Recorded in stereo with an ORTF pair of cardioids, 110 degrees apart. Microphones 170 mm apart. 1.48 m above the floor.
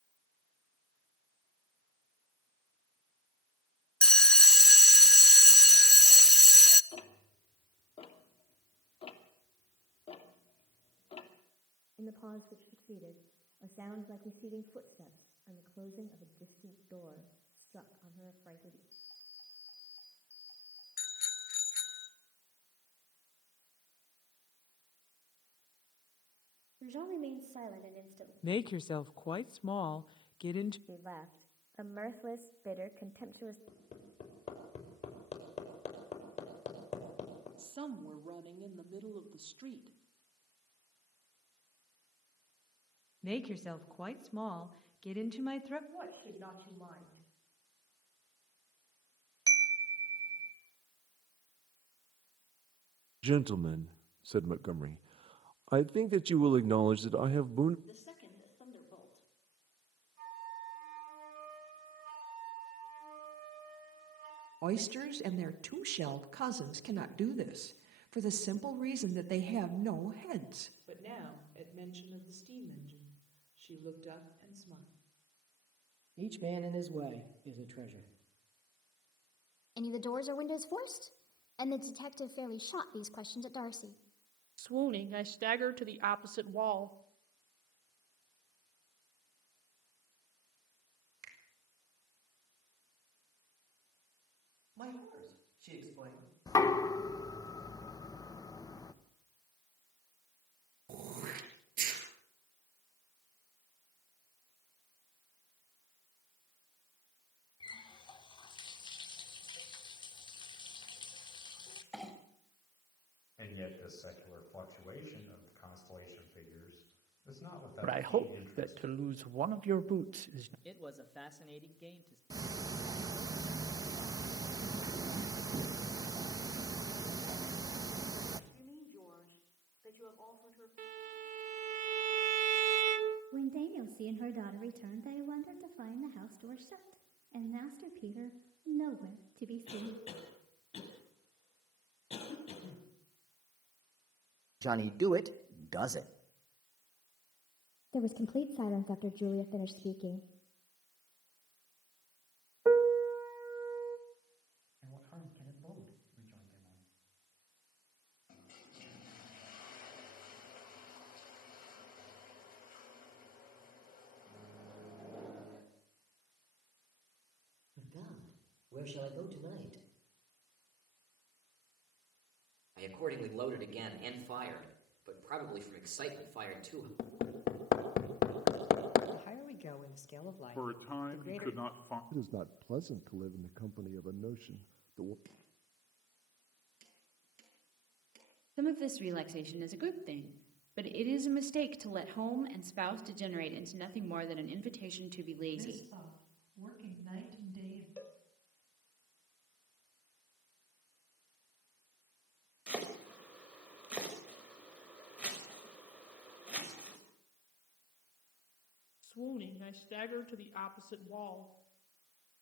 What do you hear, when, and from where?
4.0 s a bell: 5° left, 0.8 m
6.9 s ticking: 35° left, 2.5 m
12.0 s a woman speaking: 10° right, 2 m
18.9 s an alarm clock: 10° left, 5.5 m
21.0 s a bicycle bell: 65° left, 2 m
26.8 s a woman speaking: 45° right, 3.5 m
28.4 s a woman speaking: 30° left, 0.6 m
30.9 s a woman speaking: 10° right, 2 m
33.7 s hammering: 40° left, 6 m
37.6 s a woman speaking: 30° right, 2.5 m
43.2 s a woman speaking: 5° left, 2.5 m
45.9 s a woman speaking: 10° right, 8.5 m
49.5 s a chime: 25° right, 1.6 m
53.2 s a man speaking: 35° right, 0.5 m
57.9 s a woman speaking: 40° left, 5 m
60.2 s a flute: 55° right, 8 m
64.6 s a woman speaking: 70° right, 1.8 m
70.9 s a woman speaking: 40° right, 5 m
76.2 s a man speaking: 35° right, 2.5 m
79.8 s a woman speaking: 25° left, 1.6 m
84.6 s a woman speaking: 60° right, 1.2 m
91.2 s a finger snap: 65° right, 5 m
94.8 s a man speaking: 60° right, 7.5 m
96.5 s knocking: 20° left, 1.5 m
100.9 s throat clearing: 60° right, 4.5 m
107.6 s a running tap: 30° left, 2.5 m
111.9 s a clink: straight ahead, 5 m
113.4 s a man speaking: 20° left, 8.5 m
117.8 s a man speaking: 50° right, 1.2 m
120.7 s a man speaking: straight ahead, 2 m
122.3 s ticking: 20° right, 1.6 m
128.5 s a woman speaking: 10° left, 6 m
130.8 s a violin: 50° right, 1.6 m
133.3 s a woman speaking: 50° right, 2 m
139.7 s a cough: 35° left, 9 m
144.6 s a man speaking: 20° right, 1.3 m
147.9 s a woman speaking: 25° left, 1.5 m
152.7 s a piano: 15° right, 1.7 m
154.8 s a man speaking: 10° right, 8 m
158.3 s a toilet flushing: 55° left, 6 m
164.3 s a microwave: 5° right, 8 m
167.8 s a man speaking: 45° right, 7.5 m
172.8 s a man speaking: 60° right, 5 m
177.0 s hammering: 60° left, 2 m
179.1 s a man speaking: 45° left, 2.5 m
180.6 s a man speaking: 10° left, 2.5 m
182.1 s a man speaking: 50° right, 0.7 m
185.2 s chopping: 50° right, 6 m
188.6 s a woman speaking: 55° right, 2.5 m
195.5 s a woman speaking: 50° right, 10 m
198.0 s a cowbell: 10° left, 3.5 m
202.7 s chopping: 5° right, 6 m
209.0 s a woman speaking: 50° left, 3 m